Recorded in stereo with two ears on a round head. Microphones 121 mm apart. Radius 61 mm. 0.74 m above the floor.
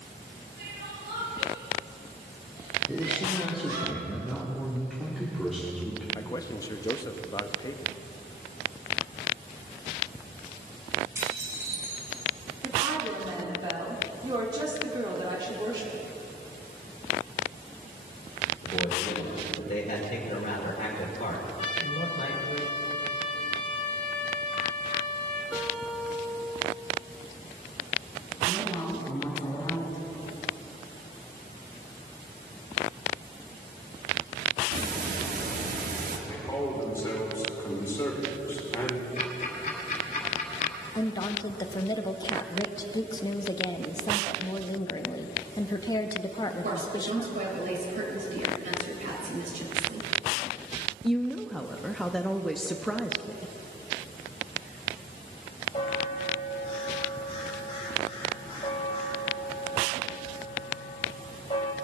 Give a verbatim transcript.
It was so massive that not more than twenty persons would. I questioned Sir Joseph about his paper. If I were Annabelle, you are just the girl that I should worship. The boys said that they had taken a rather active part. And what likely? Undaunted, the formidable cat ripped Luke's nose again, somewhat more lingeringly, and prepared to depart with suspicions. Well, the lace curtains, dear, answered Patsy mischievously. You know, however, how that always surprised me.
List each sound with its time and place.
0.6 s crying: 75° right (ahead or behind), 4.5 m
2.9 s a man speaking: centre (ahead or behind), 1.9 m
6.2 s a man speaking: 25° left (ahead or behind), 0.6 m
11.2 s dishes clattering: 25° right (ahead or behind), 4.5 m
12.6 s a woman speaking: 30° right (ahead or behind), 1.4 m
18.6 s a man speaking: 45° left (ahead or behind), 1.9 m
21.6 s a trumpet: 45° left (ahead or behind), 1.5 m
25.5 s a guitar: 10° right (ahead or behind), 0.7 m
28.4 s a woman speaking: 25° left (ahead or behind), 4 m
34.7 s ticking: 65° right (ahead or behind), 1.3 m
36.3 s a man speaking: 20° left (ahead or behind), 3 m
39.2 s ticking: 55° left (ahead or behind), 2 m
41.0 s a woman speaking: 30° left (ahead or behind), 0.7 m
46.5 s a woman speaking: 60° right (ahead or behind), 3.5 m
51.0 s a woman speaking: 5° left (ahead or behind), 0.5 m
55.7 s a bell: 40° left (ahead or behind), 1.5 m